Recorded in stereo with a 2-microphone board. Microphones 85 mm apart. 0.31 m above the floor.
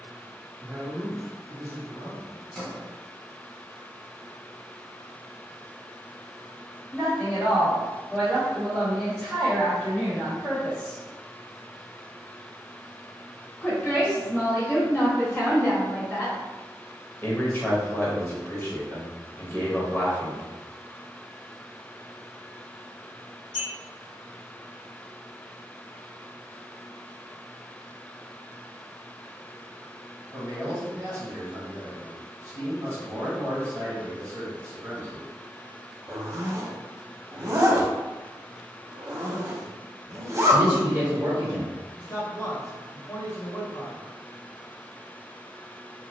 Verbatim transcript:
Nothing at all, though I left them alone the entire afternoon on purpose. Good gracious, Molly, don't knock the town down like that. Avery tried politely to appreciate them and gave up laughing. For mails and passengers on the other hand, steam must more and more decidedly assert its supremacy. When did you get to work again? Stop once. The point is in the woodpile.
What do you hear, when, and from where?
0.6 s a man speaking: 30° left (ahead or behind), 1.8 m
2.5 s a sliding door: 5° left (ahead or behind), 1.5 m
6.9 s a woman speaking: 15° left (ahead or behind), 1.6 m
13.6 s a woman speaking: 20° left (ahead or behind), 1.0 m
17.2 s a man speaking: 25° left (ahead or behind), 0.9 m
23.6 s a clink: 10° right (ahead or behind), 1.2 m
30.3 s a man speaking: 35° right (ahead or behind), 1.6 m
36.1 s a zipper: 35° right (ahead or behind), 0.5 m
40.5 s a man speaking: 20° right (ahead or behind), 1.1 m
42.0 s a man speaking: 30° left (ahead or behind), 1.0 m